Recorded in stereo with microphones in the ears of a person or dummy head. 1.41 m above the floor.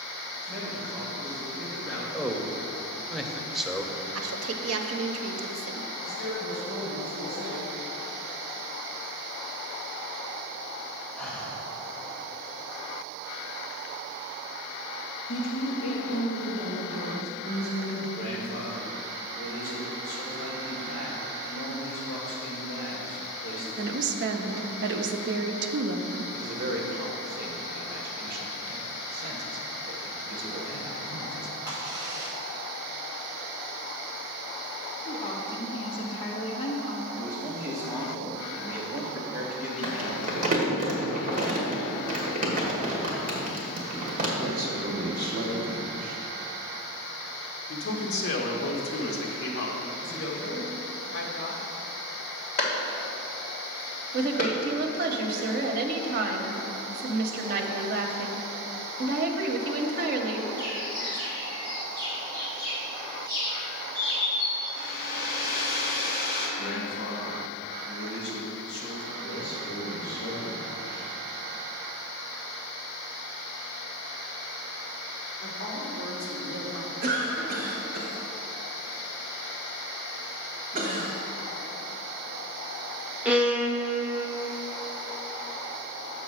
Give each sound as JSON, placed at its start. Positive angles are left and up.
{"t": 0.4, "sound": "a man speaking", "side_deg": 5, "distance_m": 1.9}
{"t": 2.1, "sound": "a man speaking", "side_deg": -5, "distance_m": 0.6}
{"t": 4.2, "sound": "a woman speaking", "side_deg": -80, "distance_m": 0.7}
{"t": 6.0, "sound": "a man speaking", "side_deg": 70, "distance_m": 2.5}
{"t": 11.1, "sound": "breathing", "side_deg": 10, "distance_m": 1.0}
{"t": 15.3, "sound": "a woman speaking", "side_deg": 75, "distance_m": 2.5}
{"t": 18.1, "sound": "a man speaking", "side_deg": 50, "distance_m": 2.5}
{"t": 23.8, "sound": "a woman speaking", "side_deg": -55, "distance_m": 0.5}
{"t": 26.3, "sound": "a man speaking", "side_deg": -50, "distance_m": 1.0}
{"t": 31.7, "sound": "a crack", "side_deg": -15, "distance_m": 1.3}
{"t": 35.0, "sound": "a woman speaking", "side_deg": 30, "distance_m": 0.8}
{"t": 37.1, "sound": "a man speaking", "side_deg": -10, "distance_m": 1.3}
{"t": 39.8, "sound": "crumpling", "side_deg": -40, "distance_m": 1.3}
{"t": 44.4, "sound": "a man speaking", "side_deg": -45, "distance_m": 1.3}
{"t": 47.7, "sound": "a man speaking", "side_deg": 60, "distance_m": 1.0}
{"t": 50.0, "sound": "a woman speaking", "side_deg": 70, "distance_m": 1.5}
{"t": 52.6, "sound": "a clap", "side_deg": 45, "distance_m": 1.3}
{"t": 54.1, "sound": "a woman speaking", "side_deg": -60, "distance_m": 0.7}
{"t": 60.6, "sound": "a bird", "side_deg": -20, "distance_m": 2.0}
{"t": 64.8, "sound": "a hair dryer", "side_deg": 50, "distance_m": 0.8}
{"t": 66.6, "sound": "a man speaking", "side_deg": 75, "distance_m": 1.8}
{"t": 69.2, "sound": "a man speaking", "side_deg": 45, "distance_m": 2.5}
{"t": 75.4, "sound": "a woman speaking", "side_deg": 55, "distance_m": 1.6}
{"t": 77.0, "sound": "a cough", "side_deg": -45, "distance_m": 1.4}
{"t": 83.2, "sound": "a violin", "side_deg": -10, "distance_m": 0.5}